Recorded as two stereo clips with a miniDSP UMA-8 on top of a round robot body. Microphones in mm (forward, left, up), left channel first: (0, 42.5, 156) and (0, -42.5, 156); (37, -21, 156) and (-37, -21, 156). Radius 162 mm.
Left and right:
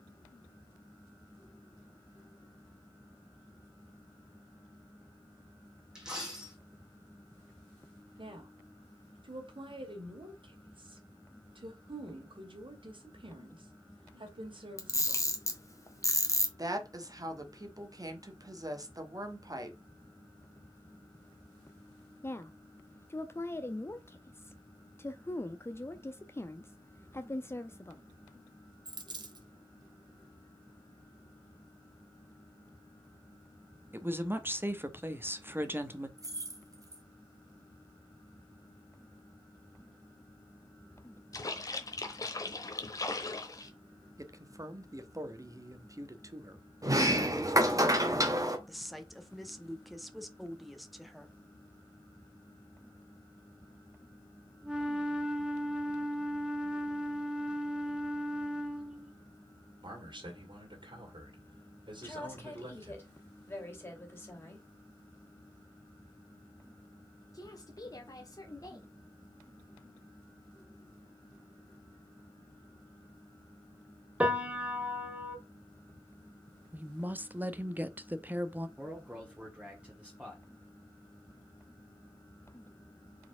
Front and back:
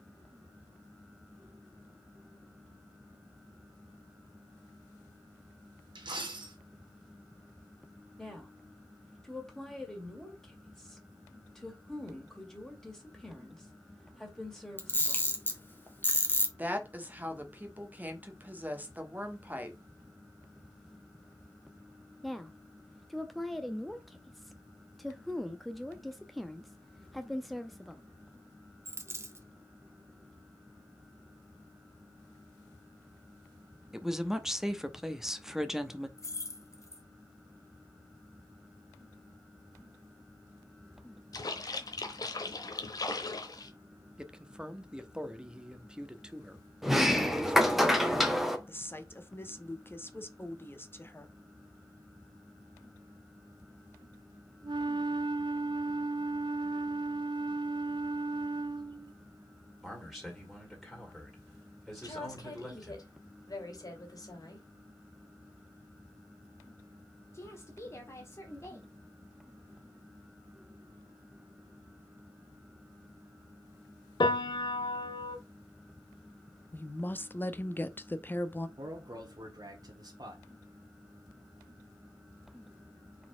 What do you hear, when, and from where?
6.0 s a dropped coin: 175° right, 1.7 m
8.2 s a woman speaking: 80° right, 2 m
14.8 s a camera shutter: 50° left, 1.8 m
16.6 s a woman speaking: 120° right, 1.8 m
22.2 s a woman speaking: 90° left, 0.8 m
28.9 s a dropped coin: 125° right, 1.1 m
33.9 s a woman speaking: 100° right, 1.2 m
36.2 s keys jangling: 45° right, 1.5 m
41.3 s a splash: 35° left, 0.9 m
44.2 s a man speaking: 105° right, 1.1 m
46.8 s a sliding door: 95° right, 1.5 m
48.7 s a woman speaking: straight ahead, 1.1 m
54.6 s a flute: 175° right, 0.7 m
59.8 s a man speaking: 90° right, 2.5 m
62.0 s a woman speaking: 25° left, 3 m
67.3 s a woman speaking: 45° left, 1.6 m
74.2 s a piano: 15° right, 1.2 m
76.7 s a woman speaking: 40° right, 0.9 m
78.8 s a man speaking: 165° right, 1.6 m